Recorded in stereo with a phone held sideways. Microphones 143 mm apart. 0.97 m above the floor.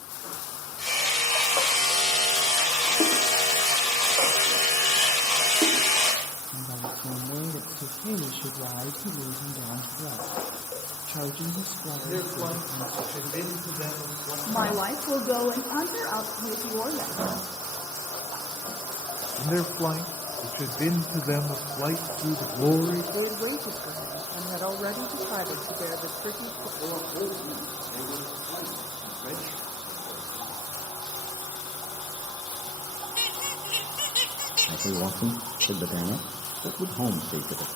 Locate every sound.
0.8 s hammering: 5° left (ahead or behind), 8 m
6.5 s a woman speaking: 40° left (ahead or behind), 1.0 m
12.0 s a man speaking: 5° left (ahead or behind), 3 m
14.5 s a woman speaking: 20° left (ahead or behind), 0.8 m
19.4 s a man speaking: 15° left (ahead or behind), 0.7 m
23.1 s a woman speaking: 30° right (ahead or behind), 0.5 m
26.8 s a man speaking: 65° left (ahead or behind), 3 m
33.2 s a squeak: 80° left, 0.6 m
34.7 s a man speaking: 30° right (ahead or behind), 0.7 m